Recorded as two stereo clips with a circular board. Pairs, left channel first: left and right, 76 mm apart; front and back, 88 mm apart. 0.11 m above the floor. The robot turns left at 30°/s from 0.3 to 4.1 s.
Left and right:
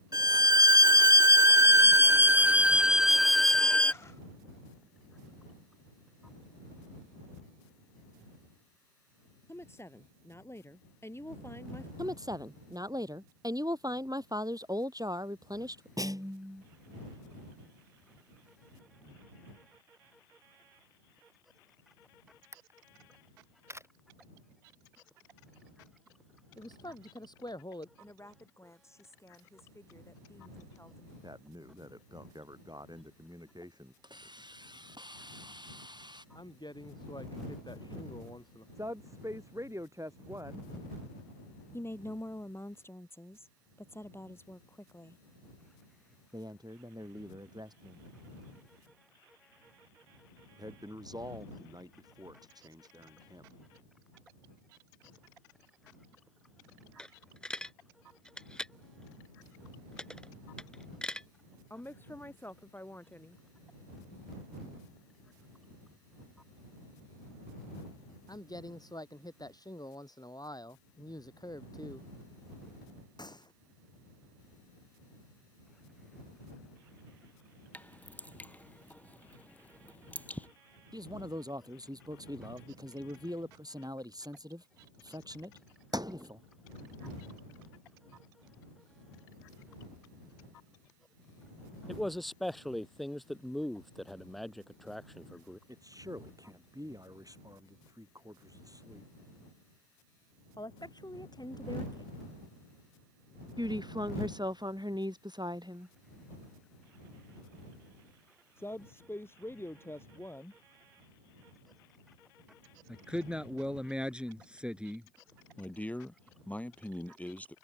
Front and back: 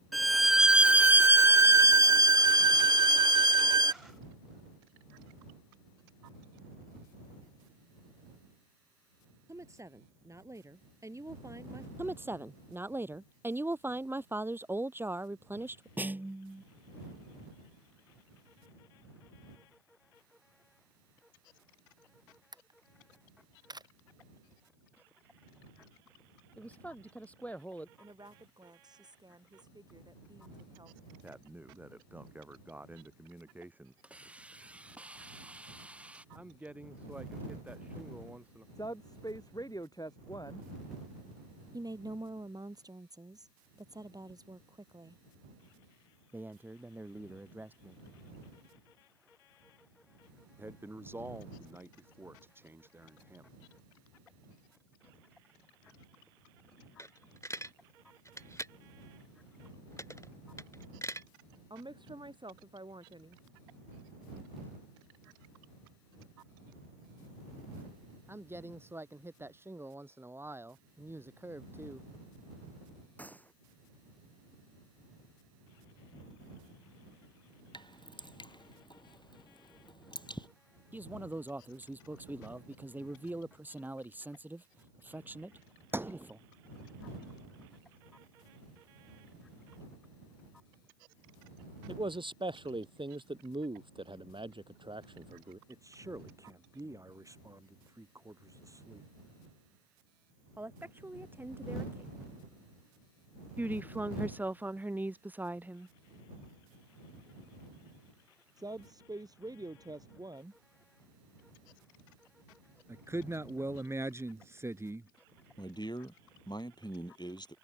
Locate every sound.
0.1 s a violin: 90° right; by 3.9 s 160° left
9.5 s a woman speaking: 135° left
12.0 s a woman speaking: 120° right
16.0 s a snare drum: 115° right
22.5 s a camera shutter: 140° right
26.6 s a woman speaking: 75° left
28.0 s a woman speaking: 140° left
31.2 s a man speaking: 110° right
34.0 s a hiss: 105° right
36.4 s a man speaking: 105° left
38.8 s a woman speaking: 45° right
41.7 s a woman speaking: 145° left
46.3 s a man speaking: 115° right
50.6 s a man speaking: 115° right
57.0 s a dropped coin: 15° left
61.7 s a woman speaking: 155° left
68.3 s a man speaking: 120° left
73.2 s a gunshot: 70° left
77.7 s dripping: 20° left
80.9 s a man speaking: 110° right
85.9 s a thud: 115° right
91.9 s a man speaking: straight behind
95.7 s a man speaking: 130° right
100.6 s a woman speaking: 115° left
103.6 s a woman speaking: 110° right
108.6 s a woman speaking: 145° left
112.9 s a man speaking: 155° right
115.6 s a man speaking: 20° left